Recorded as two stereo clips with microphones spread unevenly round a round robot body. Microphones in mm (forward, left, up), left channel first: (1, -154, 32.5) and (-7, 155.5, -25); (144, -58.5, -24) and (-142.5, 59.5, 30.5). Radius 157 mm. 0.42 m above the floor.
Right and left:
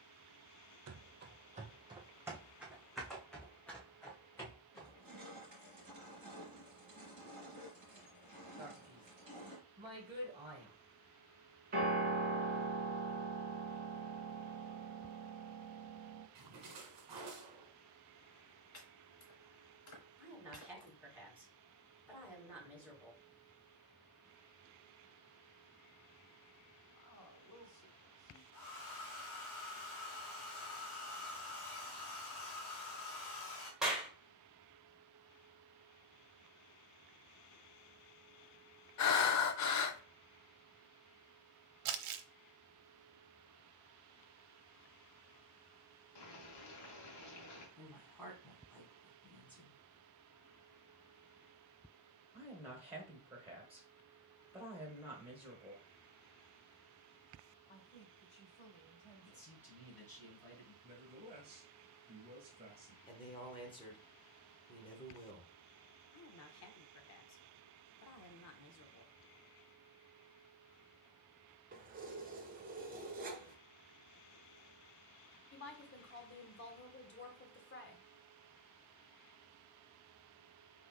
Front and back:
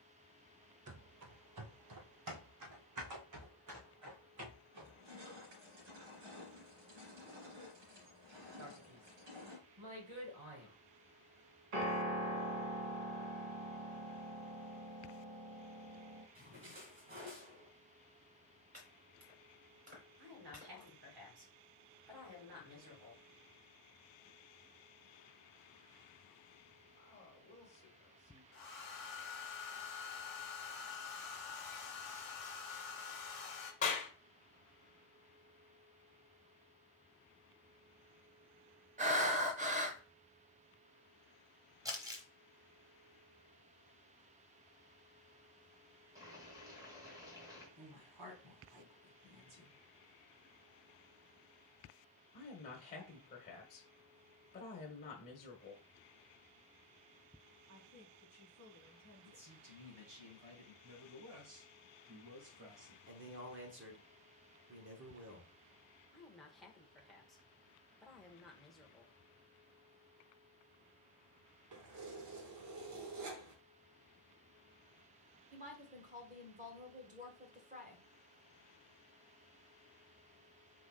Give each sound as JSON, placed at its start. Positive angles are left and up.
{"t": 0.9, "sound": "running footsteps", "azimuth_deg": 135, "distance_m": 0.6}
{"t": 4.7, "sound": "crushing", "azimuth_deg": 165, "distance_m": 3.0}
{"t": 8.6, "sound": "a man speaking", "azimuth_deg": 160, "distance_m": 2.5}
{"t": 11.7, "sound": "a piano", "azimuth_deg": 155, "distance_m": 2.0}
{"t": 16.4, "sound": "a splash", "azimuth_deg": 100, "distance_m": 2.0}
{"t": 18.7, "sound": "chopping", "azimuth_deg": -135, "distance_m": 2.5}
{"t": 20.2, "sound": "a woman speaking", "azimuth_deg": 175, "distance_m": 3.0}
{"t": 26.9, "sound": "a man speaking", "azimuth_deg": -70, "distance_m": 1.7}
{"t": 28.5, "sound": "a hair dryer", "azimuth_deg": -50, "distance_m": 1.7}
{"t": 33.8, "sound": "a clap", "azimuth_deg": 15, "distance_m": 1.1}
{"t": 39.0, "sound": "breathing", "azimuth_deg": -130, "distance_m": 0.6}
{"t": 41.9, "sound": "crumpling", "azimuth_deg": 75, "distance_m": 0.8}
{"t": 46.1, "sound": "boiling", "azimuth_deg": -120, "distance_m": 1.5}
{"t": 47.8, "sound": "a woman speaking", "azimuth_deg": -175, "distance_m": 3.0}
{"t": 52.3, "sound": "a woman speaking", "azimuth_deg": 25, "distance_m": 1.2}
{"t": 57.7, "sound": "a woman speaking", "azimuth_deg": -165, "distance_m": 2.0}
{"t": 59.2, "sound": "a man speaking", "azimuth_deg": -175, "distance_m": 3.0}
{"t": 60.8, "sound": "a man speaking", "azimuth_deg": 155, "distance_m": 1.8}
{"t": 63.1, "sound": "a man speaking", "azimuth_deg": -170, "distance_m": 1.1}
{"t": 66.1, "sound": "a woman speaking", "azimuth_deg": -100, "distance_m": 0.9}
{"t": 71.7, "sound": "keys jangling", "azimuth_deg": 130, "distance_m": 0.9}
{"t": 75.5, "sound": "a woman speaking", "azimuth_deg": -135, "distance_m": 1.1}